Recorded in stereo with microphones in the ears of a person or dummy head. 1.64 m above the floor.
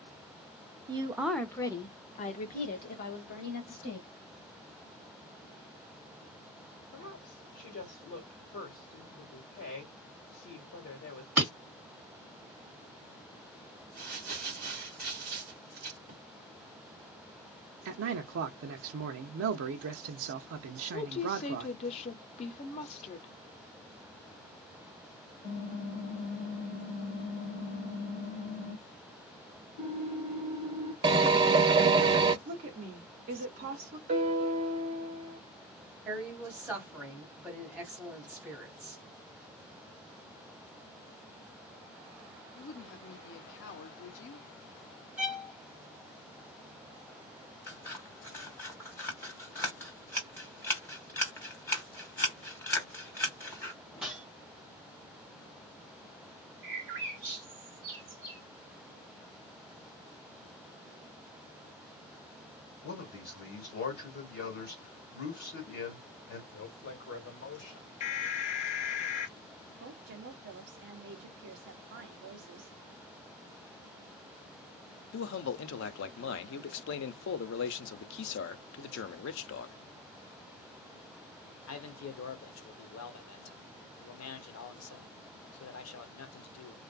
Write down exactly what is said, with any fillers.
"You are pretty," I'd repeat it if I was burning at the stake. Perhaps she just looked first into the bouquet to see whether there was... At nine o'clock the next morning, Melbury dressed himself up in shining broadcloth. What do you say to a dish of beef and mustard? Look at me. Is it possible? Harry was suffering, but in excellent spirits. You wouldn't have me be a coward, would you? One of these leaves, larger than the others, roofs it in, and no flicker of emotion. Both General Phillips and Major Pierce have fine voices. To a humble intellect like mine, he would explain in full the relations of the Kesar to the German rich dog. Ivan Fyodorovich will be well by that time. He will manage it all himself, so that I shall have nothing to do with it.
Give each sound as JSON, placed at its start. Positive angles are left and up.
{"t": 0.9, "sound": "a woman speaking", "side_deg": -30, "distance_m": 0.5}
{"t": 6.9, "sound": "a woman speaking", "side_deg": 55, "distance_m": 1.5}
{"t": 11.4, "sound": "breaking glass", "side_deg": -10, "distance_m": 1.9}
{"t": 13.9, "sound": "crumpling", "side_deg": -45, "distance_m": 1.0}
{"t": 17.9, "sound": "a man speaking", "side_deg": -70, "distance_m": 0.5}
{"t": 20.9, "sound": "a woman speaking", "side_deg": 40, "distance_m": 0.8}
{"t": 25.4, "sound": "typing on a keyboard", "side_deg": 45, "distance_m": 1.5}
{"t": 31.0, "sound": "a drill", "side_deg": -20, "distance_m": 0.5}
{"t": 32.5, "sound": "a woman speaking", "side_deg": -45, "distance_m": 0.9}
{"t": 34.1, "sound": "a piano", "side_deg": -40, "distance_m": 1.0}
{"t": 36.0, "sound": "a woman speaking", "side_deg": -10, "distance_m": 1.5}
{"t": 42.5, "sound": "a woman speaking", "side_deg": 60, "distance_m": 0.9}
{"t": 45.2, "sound": "a violin", "side_deg": -10, "distance_m": 1.3}
{"t": 47.7, "sound": "scissors", "side_deg": 10, "distance_m": 1.6}
{"t": 53.9, "sound": "a whoosh", "side_deg": -5, "distance_m": 0.9}
{"t": 56.6, "sound": "a bird", "side_deg": -60, "distance_m": 1.2}
{"t": 62.8, "sound": "a man speaking", "side_deg": 55, "distance_m": 1.5}
{"t": 66.5, "sound": "a man speaking", "side_deg": 60, "distance_m": 1.3}
{"t": 68.0, "sound": "an alarm", "side_deg": 40, "distance_m": 0.8}
{"t": 69.8, "sound": "a woman speaking", "side_deg": -50, "distance_m": 0.7}
{"t": 75.1, "sound": "a man speaking", "side_deg": 70, "distance_m": 0.6}
{"t": 81.7, "sound": "a man speaking", "side_deg": 80, "distance_m": 0.9}